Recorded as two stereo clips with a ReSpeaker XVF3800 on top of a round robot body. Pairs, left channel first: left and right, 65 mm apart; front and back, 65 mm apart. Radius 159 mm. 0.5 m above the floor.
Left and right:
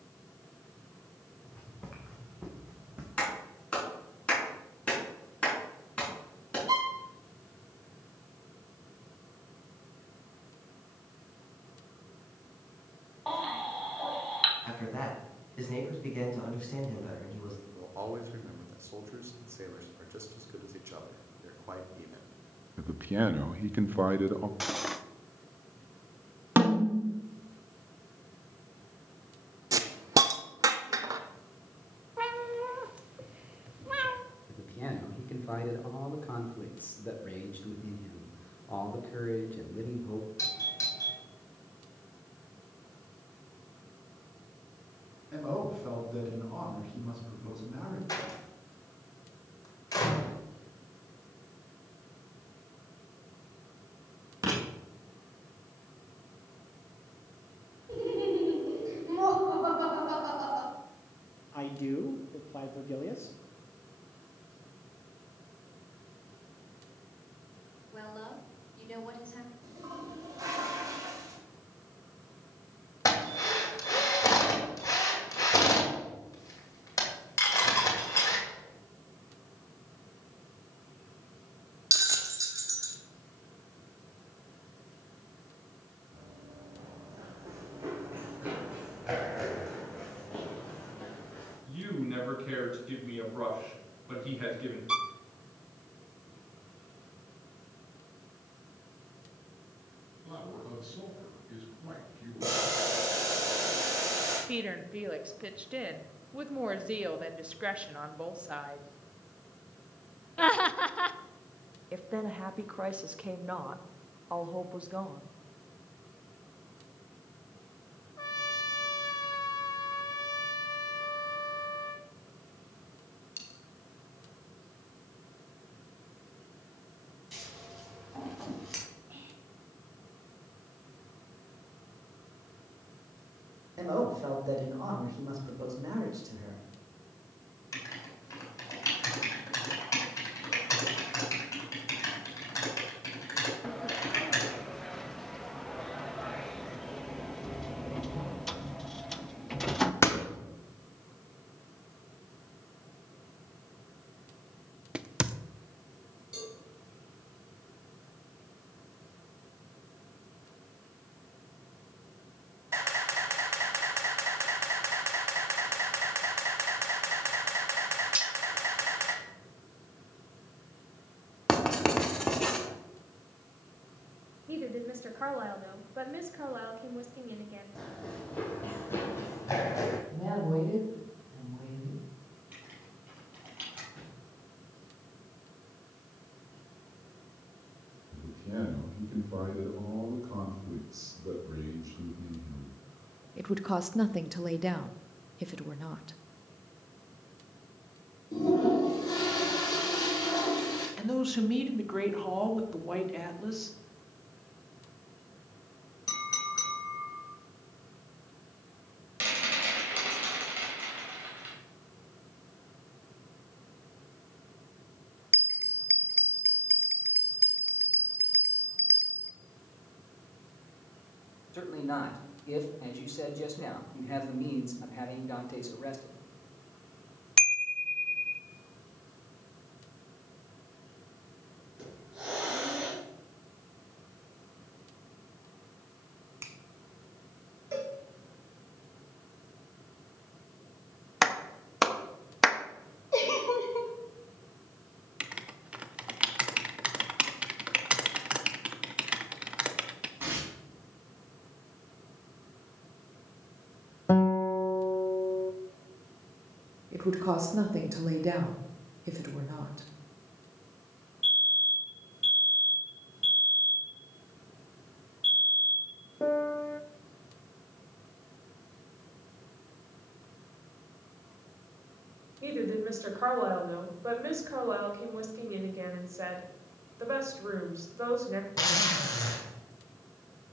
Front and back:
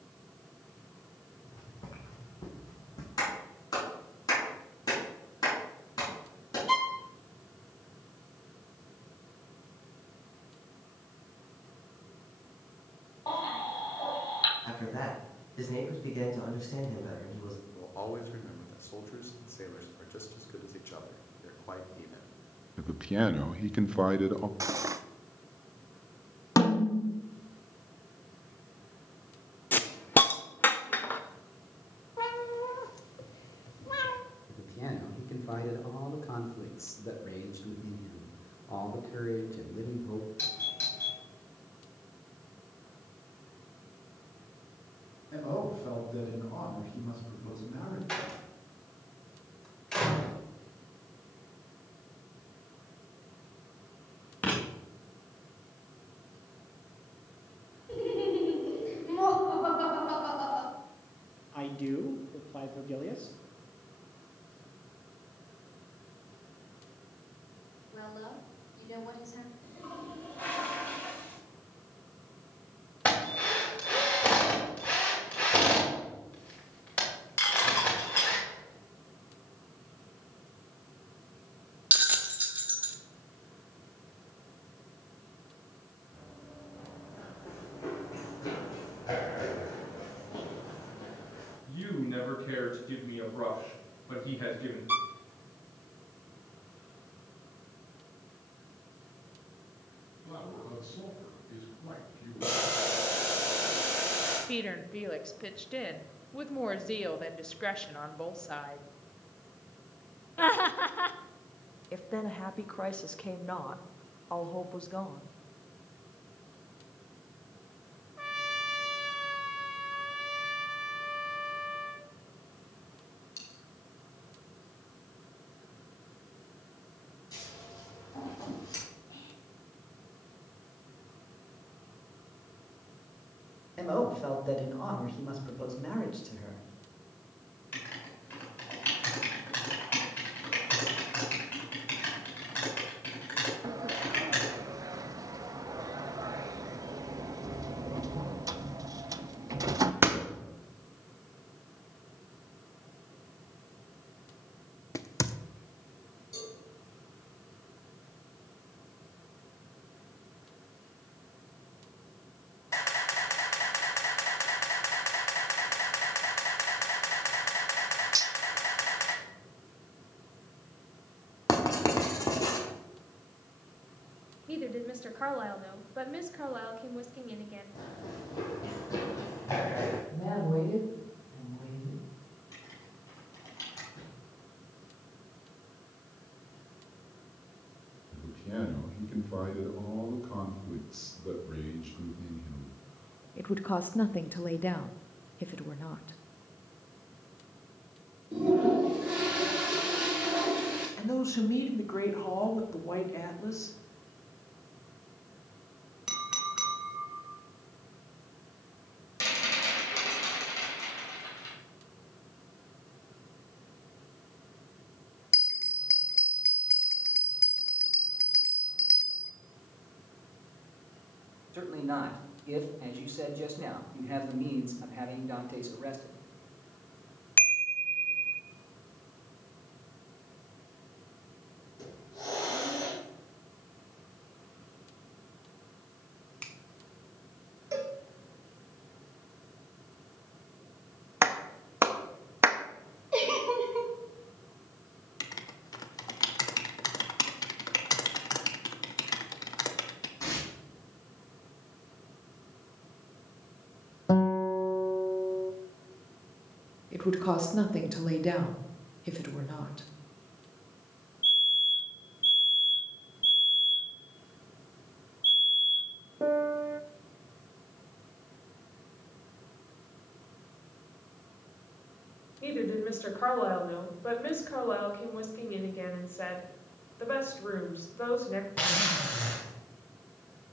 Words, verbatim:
After that, his neighbors began to understand him better, and he was... We'll always remember that soldiers and sailors are just as good as each other. They're quite even. At the piano, he confided... Oh. At the piano, he confided all the conflicts that raged within him, all the courage and living hope. M O felt that in honor he must propose a marriage. I do, replied Virgilius. Well, love, you know what has happened? Cared to give me a brush, but he had given... Flower of sulfur is quite pure. Peter and Felix pitched in, with more zeal than discretion on both sides. If then a happy crisis came not, all hope was gone. M O felt that in honor he must propose marriage to her. Neither did Mister Carlyle know, but Miss Carlyle came whisking in again. The man waited and waited. At the piano, he confided all the conflicts that raged within him. It would cost nothing to lay down, if it were not. And those who meet in the great hall with the white atlas, certainly not, if, as you said just now, you have the means of having Dantes arrested. It would cost nothing to lay down, if it were not. Neither did Mister Carlyle know, but Miss Carlyle came whisking in again and said, "The best rooms, those next..."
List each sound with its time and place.
1.4 s footsteps: 20° left, 3.5 m; by 3.1 s 25° right, 3 m
3.2 s a clap: 20° left, 5.5 m
6.7 s a violin: 85° right, 3 m
13.3 s a baby crying: 5° left, 3 m
14.6 s a man speaking: 20° left, 4.5 m
17.7 s a man speaking: 45° right, 1.6 m
22.8 s a man speaking: 115° right, 0.8 m
24.6 s cutlery clinking: 175° right, 0.6 m
26.6 s a snare drum: 30° right, 1.3 m
29.7 s a hiss: 60° right, 0.6 m
32.2 s a cat meowing: 20° right, 0.7 m
34.5 s a man speaking: 30° left, 2 m
40.4 s a doorbell: 55° left, 3 m
45.3 s a man speaking: 5° right, 6.5 m
48.1 s a door slam: 80° left, 2 m
54.4 s writing: 60° right, 3 m
57.9 s laughter: 65° right, 4.5 m
61.5 s a man speaking: 65° left, 1.1 m
67.9 s a woman speaking: 20° left, 2.5 m
69.6 s a toilet flushing: 60° right, 2.5 m
73.0 s a drill: 65° left, 2.5 m
77.4 s dishes clattering: 50° left, 2 m
81.9 s a bell: 115° right, 1.3 m
86.1 s running footsteps: 75° right, 3 m; by 91.6 s 30° left, 4 m
91.7 s a man speaking: 10° right, 6 m
94.9 s a violin: 155° right, 0.8 m
100.2 s a man speaking: 5° right, 7 m
102.4 s boiling: 55° right, 4 m
104.5 s a woman speaking: 55° right, 1.1 m
110.4 s laughter: 30° left, 0.8 m
111.9 s a woman speaking: 50° right, 1.2 m
118.2 s a trumpet: 95° left, 0.6 m
123.4 s a dropped coin: 45° left, 1.1 m
127.3 s scissors: straight ahead, 4.5 m
129.1 s whispering: 30° right, 3 m
133.8 s a man speaking: 75° right, 3.5 m
137.7 s writing: 60° left, 3.5 m
143.6 s a sliding door: 175° left, 0.6 m
150.0 s a door slam: 130° left, 1.0 m
154.9 s a crack: 15° right, 0.7 m
156.3 s a cowbell: 15° right, 6.5 m
162.7 s a camera shutter: 45° right, 1.3 m
168.2 s cutlery clinking: 160° right, 0.7 m
171.5 s writing: 10° left, 1.9 m
174.5 s a woman speaking: 115° right, 1.4 m
177.8 s running footsteps: 10° left, 1.5 m; by 180.0 s 60° left, 1.5 m
180.1 s a woman speaking: 15° right, 4.5 m
182.5 s writing: 25° right, 6 m
184.0 s a whoosh: 15° left, 5.5 m
188.1 s a man speaking: 80° right, 3 m
193.4 s a woman speaking: 10° right, 0.7 m
198.3 s a toilet flushing: 110° left, 1.6 m
201.0 s a man speaking: straight ahead, 1.8 m
206.1 s a clink: 95° left, 1.8 m
209.2 s a rattle: 30° right, 4 m
215.3 s a bell: 40° right, 0.7 m
221.5 s a man speaking: 125° left, 2.0 m
227.4 s a chime: 25° left, 0.7 m
231.8 s a hiss: 15° right, 4 m
236.4 s a finger snap: 65° right, 1.5 m
237.7 s a cowbell: 140° right, 0.7 m
241.2 s a clap: straight behind, 1.2 m
243.1 s a giggle: 110° left, 2 m
245.2 s writing: 20° right, 0.7 m
250.2 s tearing paper: 30° right, 2.5 m
254.1 s a guitar: 40° left, 0.6 m
256.9 s a woman speaking: 75° right, 1.4 m
261.2 s a fire alarm: 5° left, 6.5 m
266.2 s a piano: 145° left, 0.7 m
272.4 s a woman speaking: 50° right, 2.5 m
278.6 s a zipper: 70° left, 1.8 m